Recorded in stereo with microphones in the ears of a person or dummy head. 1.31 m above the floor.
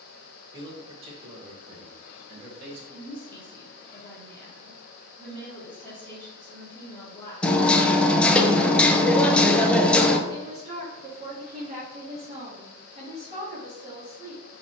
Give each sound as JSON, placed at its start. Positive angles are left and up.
{"t": 0.5, "sound": "a man speaking", "side_deg": -25, "distance_m": 1.5}
{"t": 2.9, "sound": "a woman speaking", "side_deg": 10, "distance_m": 2.0}
{"t": 7.4, "sound": "hammering", "side_deg": 5, "distance_m": 0.5}
{"t": 10.3, "sound": "a woman speaking", "side_deg": -25, "distance_m": 1.4}